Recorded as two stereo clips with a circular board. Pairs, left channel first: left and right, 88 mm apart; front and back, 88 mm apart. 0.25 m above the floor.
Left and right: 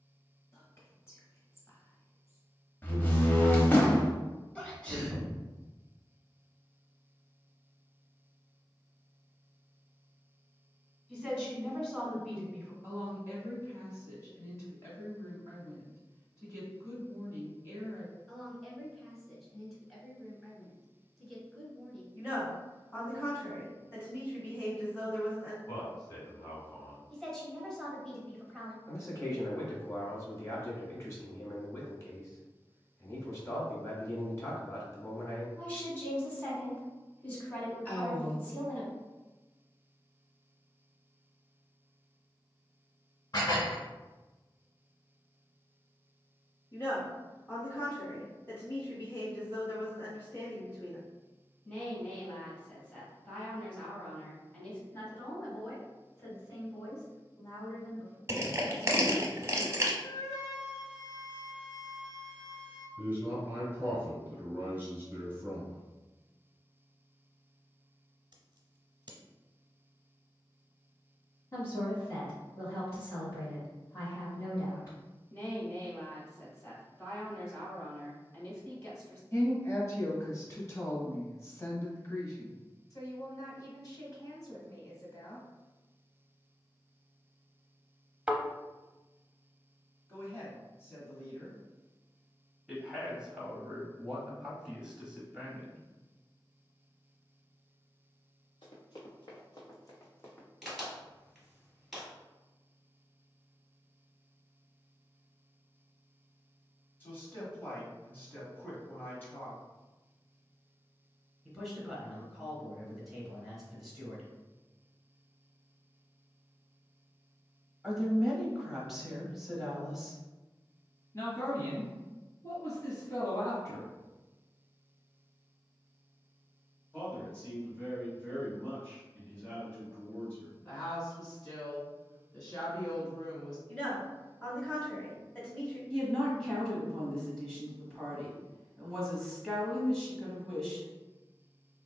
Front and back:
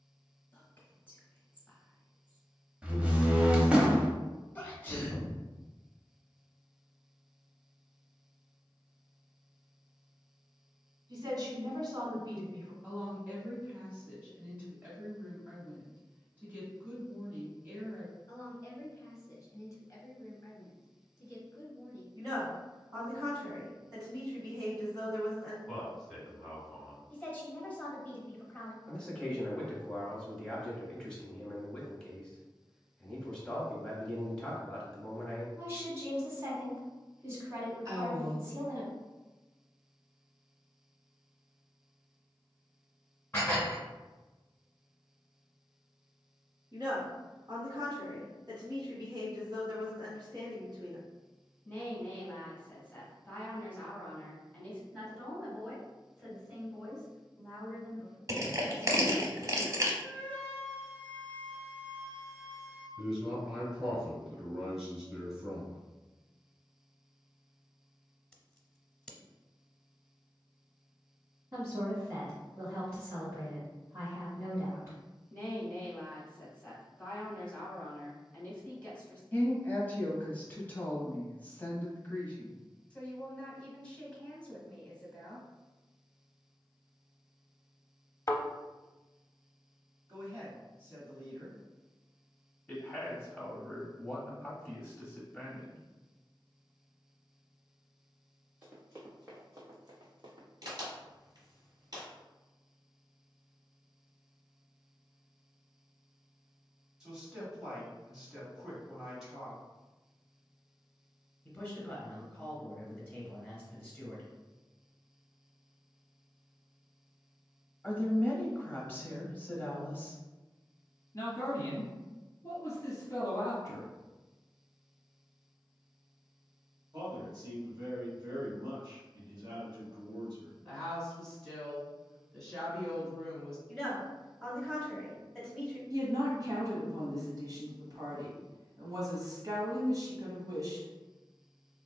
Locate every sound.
0.5 s whispering: 55° left, 1.1 m
2.8 s a door slam: 125° left, 0.6 m
4.5 s a sneeze: 30° left, 1.0 m
11.1 s a woman speaking: 175° left, 1.9 m
12.8 s a woman speaking: 125° left, 1.6 m
18.3 s a woman speaking: 15° left, 1.3 m
22.1 s a woman speaking: 140° left, 2.0 m
25.7 s a man speaking: 95° left, 1.9 m
27.1 s a woman speaking: 15° left, 1.0 m
28.9 s a man speaking: 75° left, 1.2 m
35.6 s a woman speaking: 145° left, 1.5 m
37.9 s a woman speaking: 150° left, 1.7 m
43.3 s dishes clattering: 70° left, 1.5 m
46.7 s a woman speaking: 145° left, 1.5 m
51.6 s a woman speaking: 35° left, 1.4 m
54.9 s a woman speaking: 95° left, 2.0 m
58.3 s crushing: 140° right, 0.7 m
60.0 s a flute: 60° left, 0.7 m
63.0 s a man speaking: 105° right, 1.3 m
68.3 s scissors: 80° right, 0.7 m
71.5 s a woman speaking: 130° left, 1.5 m
75.3 s a woman speaking: 65° left, 1.5 m
79.3 s a woman speaking: 60° left, 1.1 m
82.9 s a woman speaking: 75° left, 1.2 m
88.3 s a thud: 15° right, 0.7 m
90.1 s a man speaking: 130° left, 1.9 m
92.7 s a man speaking: 15° right, 1.0 m
98.6 s running footsteps: 110° left, 1.5 m; by 100.5 s 160° left, 0.9 m
100.6 s a crack: straight behind, 1.8 m
107.0 s a man speaking: 110° left, 1.2 m
111.5 s a man speaking: 5° right, 1.4 m
117.8 s a woman speaking: 10° right, 1.0 m
121.1 s a man speaking: 40° left, 1.5 m
126.9 s a man speaking: 160° left, 1.3 m
130.7 s a woman speaking: 85° left, 2.0 m
133.7 s a woman speaking: 80° left, 1.3 m
135.9 s a woman speaking: 175° left, 1.4 m